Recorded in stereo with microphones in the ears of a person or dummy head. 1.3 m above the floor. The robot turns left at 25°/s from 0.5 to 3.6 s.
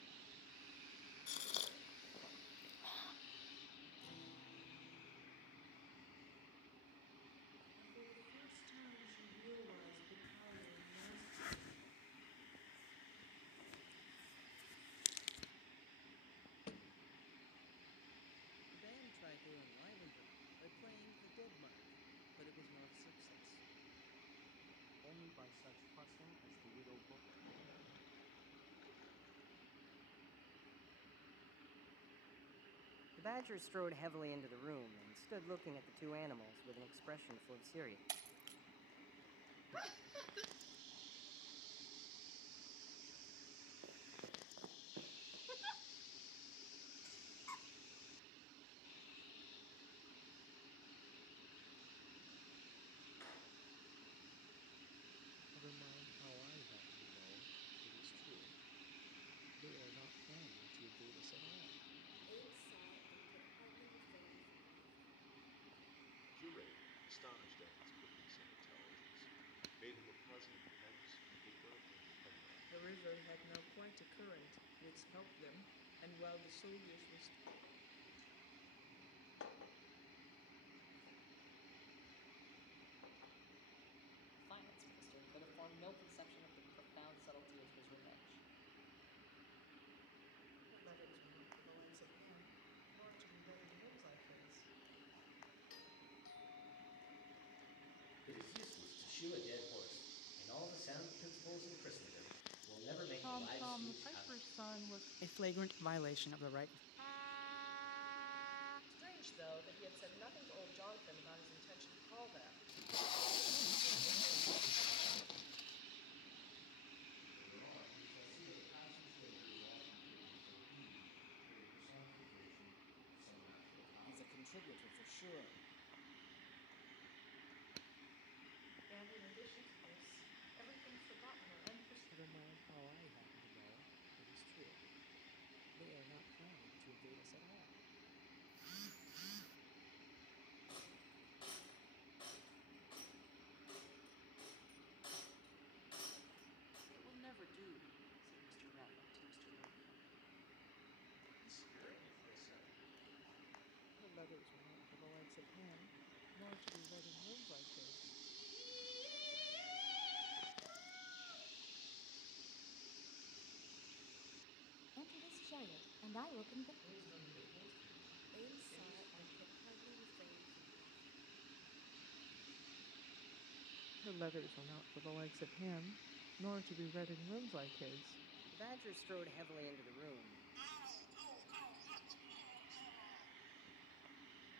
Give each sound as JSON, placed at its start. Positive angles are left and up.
{"t": 1.3, "sound": "a gasp", "side_deg": 45, "distance_m": 2.0}
{"t": 4.0, "sound": "a guitar", "side_deg": 40, "distance_m": 1.8}
{"t": 7.8, "sound": "a woman speaking", "side_deg": -65, "distance_m": 6.5}
{"t": 10.2, "sound": "a crack", "side_deg": 70, "distance_m": 1.9}
{"t": 16.7, "sound": "a thud", "side_deg": 30, "distance_m": 0.7}
{"t": 18.7, "sound": "a woman speaking", "side_deg": 60, "distance_m": 1.2}
{"t": 25.0, "sound": "a man speaking", "side_deg": -20, "distance_m": 1.1}
{"t": 27.3, "sound": "a splash", "side_deg": 70, "distance_m": 5.0}
{"t": 33.2, "sound": "a man speaking", "side_deg": -15, "distance_m": 0.6}
{"t": 38.1, "sound": "breaking glass", "side_deg": -25, "distance_m": 1.3}
{"t": 39.7, "sound": "laughter", "side_deg": -5, "distance_m": 0.8}
{"t": 43.8, "sound": "footsteps", "side_deg": -65, "distance_m": 3.0}
{"t": 45.5, "sound": "a giggle", "side_deg": 0, "distance_m": 0.5}
{"t": 47.0, "sound": "breathing", "side_deg": 15, "distance_m": 0.7}
{"t": 53.2, "sound": "a gunshot", "side_deg": 10, "distance_m": 5.5}
{"t": 55.5, "sound": "a man speaking", "side_deg": -30, "distance_m": 0.9}
{"t": 62.3, "sound": "a woman speaking", "side_deg": 55, "distance_m": 4.5}
{"t": 66.4, "sound": "a man speaking", "side_deg": 5, "distance_m": 3.5}
{"t": 72.7, "sound": "a woman speaking", "side_deg": 60, "distance_m": 2.0}
{"t": 77.5, "sound": "a clink", "side_deg": 70, "distance_m": 1.6}
{"t": 84.4, "sound": "a man speaking", "side_deg": 35, "distance_m": 3.5}
{"t": 90.7, "sound": "a woman speaking", "side_deg": -75, "distance_m": 6.0}
{"t": 95.7, "sound": "a doorbell", "side_deg": 80, "distance_m": 7.5}
{"t": 98.3, "sound": "a man speaking", "side_deg": 50, "distance_m": 7.5}
{"t": 103.2, "sound": "a woman speaking", "side_deg": 5, "distance_m": 1.6}
{"t": 105.2, "sound": "a man speaking", "side_deg": 70, "distance_m": 0.6}
{"t": 107.0, "sound": "a trumpet", "side_deg": -60, "distance_m": 0.8}
{"t": 108.9, "sound": "a woman speaking", "side_deg": 5, "distance_m": 4.5}
{"t": 112.7, "sound": "tape being pulled", "side_deg": 30, "distance_m": 0.5}
{"t": 117.3, "sound": "a man speaking", "side_deg": 85, "distance_m": 8.0}
{"t": 124.0, "sound": "a man speaking", "side_deg": 30, "distance_m": 2.5}
{"t": 128.9, "sound": "a woman speaking", "side_deg": 10, "distance_m": 7.0}
{"t": 132.1, "sound": "a man speaking", "side_deg": -35, "distance_m": 0.8}
{"t": 138.5, "sound": "a phone buzzing", "side_deg": -70, "distance_m": 1.8}
{"t": 140.7, "sound": "a rattle", "side_deg": 25, "distance_m": 8.0}
{"t": 146.9, "sound": "a woman speaking", "side_deg": -5, "distance_m": 4.0}
{"t": 151.4, "sound": "a man speaking", "side_deg": 80, "distance_m": 8.0}
{"t": 154.0, "sound": "a woman speaking", "side_deg": 35, "distance_m": 0.7}
{"t": 158.3, "sound": "singing", "side_deg": 25, "distance_m": 4.5}
{"t": 160.6, "sound": "a cat meowing", "side_deg": -10, "distance_m": 6.0}
{"t": 165.0, "sound": "a woman speaking", "side_deg": 15, "distance_m": 2.0}
{"t": 166.8, "sound": "a man speaking", "side_deg": -5, "distance_m": 6.5}
{"t": 168.3, "sound": "a woman speaking", "side_deg": -55, "distance_m": 2.0}
{"t": 174.0, "sound": "a woman speaking", "side_deg": -15, "distance_m": 0.6}
{"t": 178.5, "sound": "a man speaking", "side_deg": -15, "distance_m": 1.2}
{"t": 180.6, "sound": "a shout", "side_deg": -65, "distance_m": 4.0}